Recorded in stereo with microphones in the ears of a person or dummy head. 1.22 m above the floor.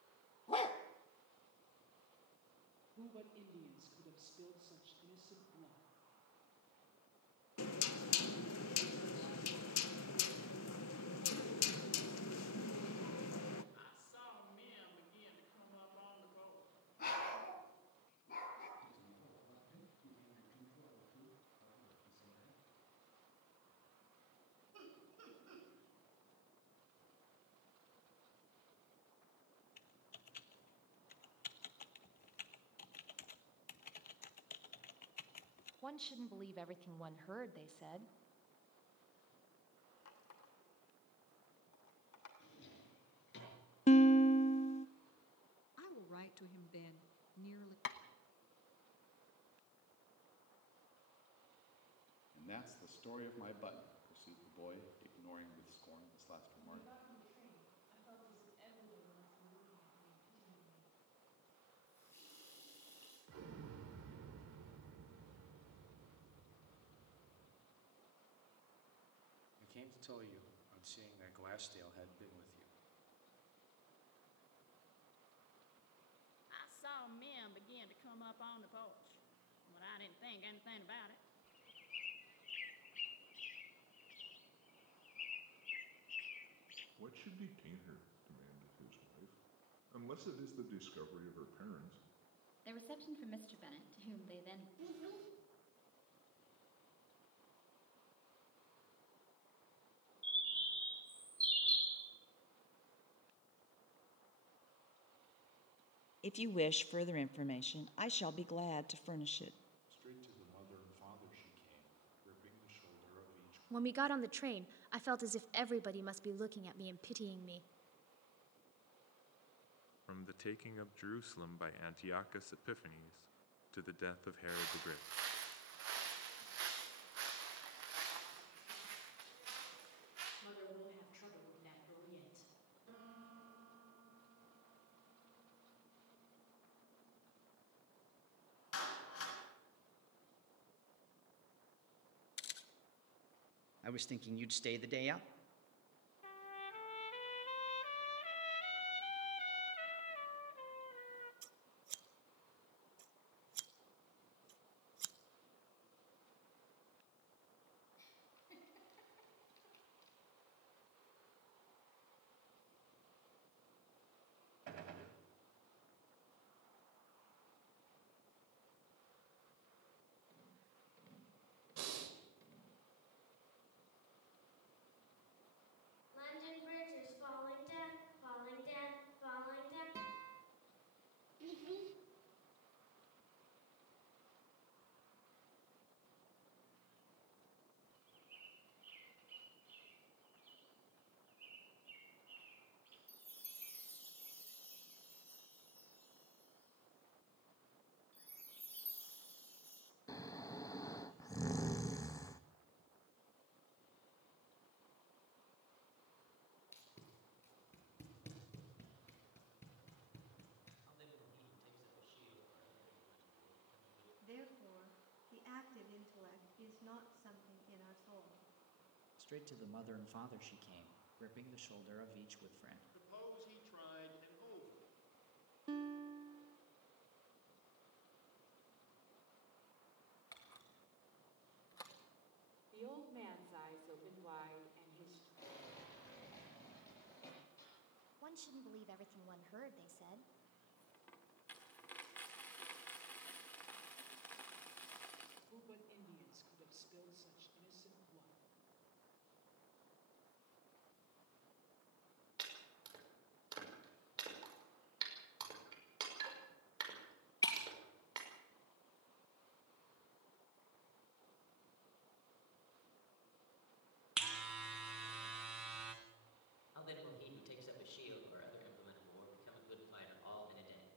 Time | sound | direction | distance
0.5 | a dog barking | 30° left (ahead or behind) | 1.4 m
3.0 | a woman speaking | 30° right (ahead or behind) | 2.5 m
7.6 | knocking | 75° left (ahead or behind) | 0.9 m
13.7 | a woman speaking | 65° left (ahead or behind) | 5.5 m
17.0 | a dog barking | 45° left (ahead or behind) | 5.5 m
18.8 | a man speaking | 50° left (ahead or behind) | 7.5 m
24.7 | laughter | 85° right | 8.5 m
29.8 | typing on a keyboard | 40° left (ahead or behind) | 0.6 m
35.8 | a woman speaking | centre (ahead or behind) | 1.1 m
40.0 | a running tap | 80° left | 2.5 m
42.4 | a drawer | 55° left (ahead or behind) | 6.5 m
43.9 | a guitar | 30° left (ahead or behind) | 0.5 m
45.8 | a woman speaking | 65° left (ahead or behind) | 0.9 m
47.9 | tapping | 55° left (ahead or behind) | 0.9 m
52.3 | a man speaking | 35° left (ahead or behind) | 1.8 m
56.6 | a woman speaking | 5° right (ahead or behind) | 6.5 m
61.9 | a running tap | 5° left (ahead or behind) | 6.5 m
63.3 | an explosion | 70° right (ahead or behind) | 1.9 m
69.6 | a man speaking | 70° right (ahead or behind) | 2.5 m
76.5 | a woman speaking | 50° left (ahead or behind) | 1.0 m
81.4 | a bird | 35° left (ahead or behind) | 0.7 m
87.0 | a man speaking | 75° right (ahead or behind) | 1.6 m
92.7 | a woman speaking | 5° left (ahead or behind) | 2.5 m
94.8 | a child speaking | 70° right (ahead or behind) | 2 m
100.2 | a bird | 5° left (ahead or behind) | 5 m
106.2 | a woman speaking | 25° left (ahead or behind) | 0.5 m
109.9 | a man speaking | 45° right (ahead or behind) | 4 m
113.7 | a woman speaking | 15° right (ahead or behind) | 0.6 m
120.1 | a man speaking | 65° left (ahead or behind) | 0.5 m
124.5 | footsteps | 80° right | 5.5 m
130.4 | a woman speaking | 80° left | 3.5 m
132.9 | a piano | 75° right (ahead or behind) | 3.5 m
138.7 | a clap | 75° left (ahead or behind) | 6.5 m
142.4 | a camera shutter | 50° left (ahead or behind) | 0.9 m
143.8 | a man speaking | 50° right (ahead or behind) | 0.8 m
146.2 | a trumpet | 30° left (ahead or behind) | 0.9 m
151.4 | scissors | 55° right (ahead or behind) | 0.5 m
158.0 | a giggle | 15° left (ahead or behind) | 4.5 m
164.7 | a gunshot | 50° right (ahead or behind) | 2.0 m
170.3 | a rattle | 20° right (ahead or behind) | 5.5 m
171.8 | breathing | 80° right | 3 m
176.1 | singing | 70° left (ahead or behind) | 6 m
179.9 | a guitar | 20° right (ahead or behind) | 2.5 m
181.4 | a child speaking | 45° right (ahead or behind) | 3 m
187.8 | a bird | 15° right (ahead or behind) | 5.5 m
193.1 | a chime | 5° left (ahead or behind) | 1.2 m
200.1 | snoring | 15° left (ahead or behind) | 0.5 m
206.7 | tape being pulled | 5° left (ahead or behind) | 5 m
210.9 | a man speaking | 85° right | 9.5 m
214.2 | a woman speaking | 55° right (ahead or behind) | 3 m
219.2 | a man speaking | 70° right (ahead or behind) | 1.7 m
222.9 | a man speaking | 80° left | 3 m
225.7 | a guitar | 25° right (ahead or behind) | 0.6 m
230.3 | a camera shutter | 15° left (ahead or behind) | 2 m
232.7 | a woman speaking | 25° right (ahead or behind) | 3.5 m
235.4 | a rattle | 10° left (ahead or behind) | 9.5 m
238.2 | a woman speaking | 60° right (ahead or behind) | 1.5 m
240.8 | a dropped coin | 5° left (ahead or behind) | 1.3 m
245.5 | a woman speaking | 20° right (ahead or behind) | 3 m
252.4 | chopping | 25° right (ahead or behind) | 5.5 m
257.4 | breaking glass | 15° left (ahead or behind) | 2.5 m
264.2 | a buzzer | 5° right (ahead or behind) | 2 m
266.8 | a man speaking | 85° left | 5 m